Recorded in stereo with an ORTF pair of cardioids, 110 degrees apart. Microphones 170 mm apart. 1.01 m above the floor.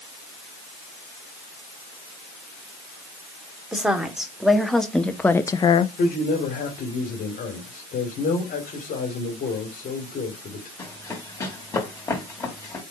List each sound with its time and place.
3.7 s a woman speaking: 5° right, 3 m; by 5.9 s 75° left, 0.6 m
6.0 s a man speaking: 55° left, 3 m
10.8 s running footsteps: 20° left, 5 m